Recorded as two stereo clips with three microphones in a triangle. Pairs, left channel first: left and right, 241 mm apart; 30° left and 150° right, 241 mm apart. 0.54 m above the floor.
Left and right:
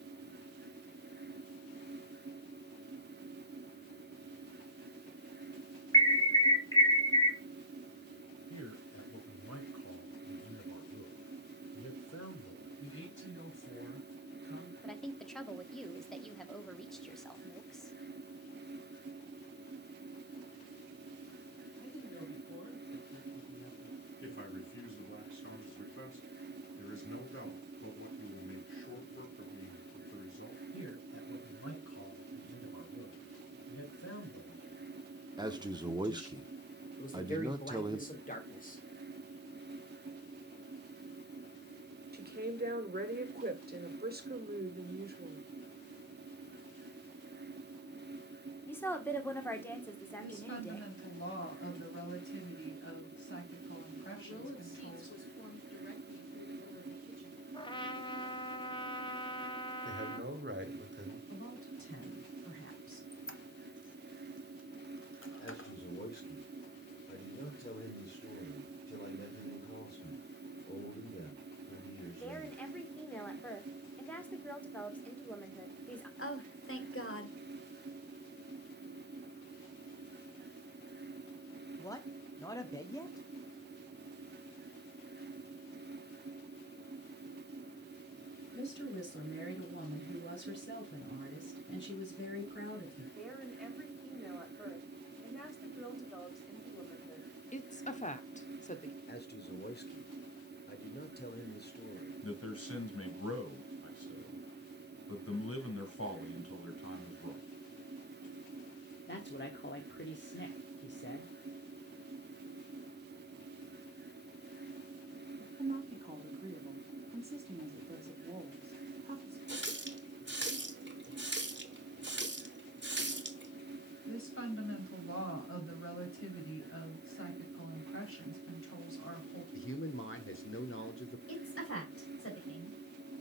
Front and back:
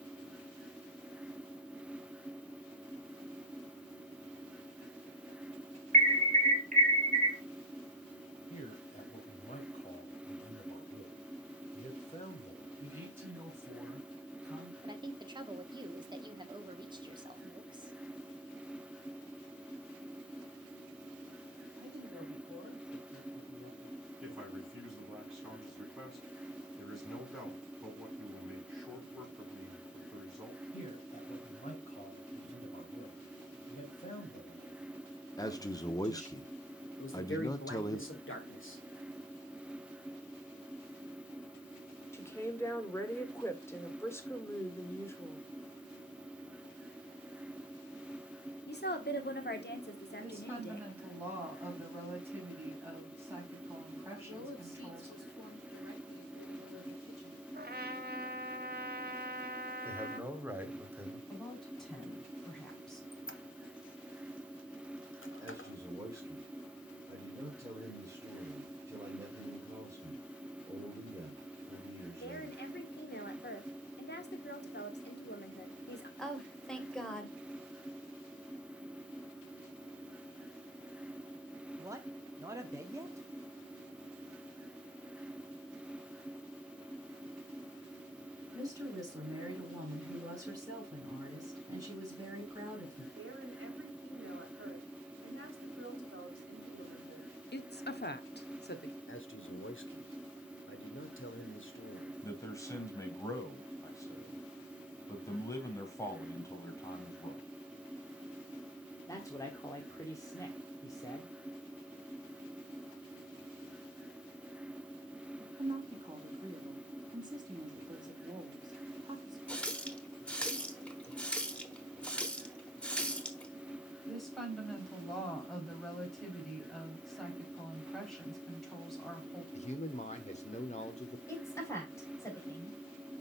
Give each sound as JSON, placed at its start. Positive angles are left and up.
{"t": 5.9, "sound": "an alarm", "azimuth_deg": 165, "distance_m": 2.0}
{"t": 8.5, "sound": "a man speaking", "azimuth_deg": 90, "distance_m": 2.5}
{"t": 12.8, "sound": "a man speaking", "azimuth_deg": 130, "distance_m": 5.0}
{"t": 14.8, "sound": "a woman speaking", "azimuth_deg": 175, "distance_m": 1.0}
{"t": 21.8, "sound": "a man speaking", "azimuth_deg": 125, "distance_m": 3.0}
{"t": 24.2, "sound": "a man speaking", "azimuth_deg": 130, "distance_m": 4.5}
{"t": 30.7, "sound": "a man speaking", "azimuth_deg": 90, "distance_m": 3.5}
{"t": 35.4, "sound": "a man speaking", "azimuth_deg": -35, "distance_m": 0.7}
{"t": 37.0, "sound": "a man speaking", "azimuth_deg": 45, "distance_m": 2.0}
{"t": 42.1, "sound": "a woman speaking", "azimuth_deg": -50, "distance_m": 1.4}
{"t": 48.7, "sound": "a woman speaking", "azimuth_deg": 15, "distance_m": 1.4}
{"t": 50.2, "sound": "a woman speaking", "azimuth_deg": 130, "distance_m": 4.5}
{"t": 54.1, "sound": "a woman speaking", "azimuth_deg": 135, "distance_m": 4.5}
{"t": 57.5, "sound": "a trumpet", "azimuth_deg": 160, "distance_m": 0.9}
{"t": 59.9, "sound": "a man speaking", "azimuth_deg": -70, "distance_m": 1.5}
{"t": 61.3, "sound": "a woman speaking", "azimuth_deg": 120, "distance_m": 4.5}
{"t": 63.1, "sound": "a squeak", "azimuth_deg": 60, "distance_m": 0.8}
{"t": 65.4, "sound": "a man speaking", "azimuth_deg": 135, "distance_m": 2.5}
{"t": 72.2, "sound": "a woman speaking", "azimuth_deg": 10, "distance_m": 1.5}
{"t": 76.2, "sound": "a woman speaking", "azimuth_deg": 115, "distance_m": 1.6}
{"t": 81.8, "sound": "a man speaking", "azimuth_deg": 150, "distance_m": 0.8}
{"t": 88.5, "sound": "a woman speaking", "azimuth_deg": 135, "distance_m": 5.0}
{"t": 93.2, "sound": "a woman speaking", "azimuth_deg": 180, "distance_m": 3.0}
{"t": 97.5, "sound": "a woman speaking", "azimuth_deg": 45, "distance_m": 0.9}
{"t": 99.1, "sound": "a man speaking", "azimuth_deg": 50, "distance_m": 1.4}
{"t": 102.2, "sound": "a man speaking", "azimuth_deg": 105, "distance_m": 2.5}
{"t": 109.1, "sound": "a man speaking", "azimuth_deg": 100, "distance_m": 1.1}
{"t": 115.4, "sound": "a woman speaking", "azimuth_deg": -105, "distance_m": 1.3}
{"t": 119.5, "sound": "a running tap", "azimuth_deg": -55, "distance_m": 1.1}
{"t": 124.1, "sound": "a woman speaking", "azimuth_deg": 120, "distance_m": 3.5}
{"t": 129.5, "sound": "a man speaking", "azimuth_deg": 85, "distance_m": 1.4}
{"t": 131.3, "sound": "a woman speaking", "azimuth_deg": 105, "distance_m": 3.5}